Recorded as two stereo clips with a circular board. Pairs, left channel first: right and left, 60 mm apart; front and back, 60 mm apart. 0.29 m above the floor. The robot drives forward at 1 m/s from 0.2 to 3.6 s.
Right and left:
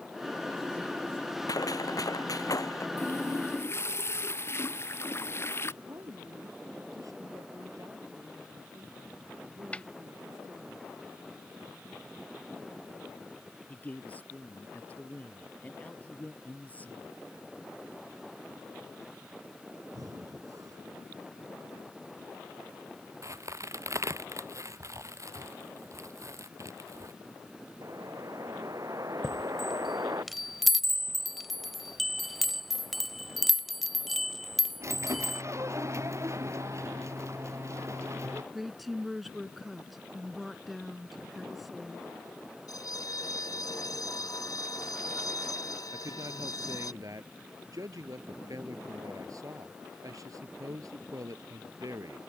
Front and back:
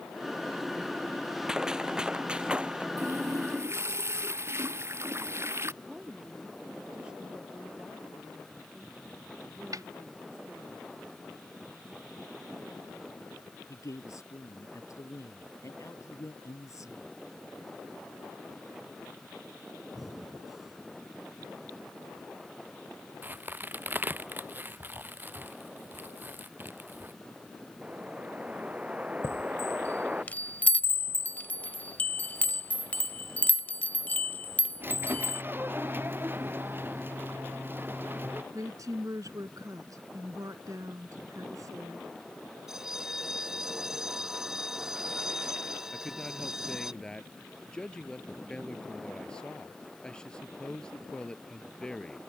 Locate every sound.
1.5 s a gunshot: 100° right; by 2.9 s 110° right
3.0 s a running tap: 135° right
5.8 s a woman speaking: 105° left
9.7 s a snare drum: 160° right
13.7 s a man speaking: 25° right
19.9 s breathing: 95° left
23.2 s a crack: 125° left
27.8 s a whoosh: 110° left
29.2 s a chime: straight ahead
34.8 s a squeak: 130° left
38.5 s a woman speaking: straight behind
42.7 s a bell: 100° right
45.9 s a man speaking: 75° left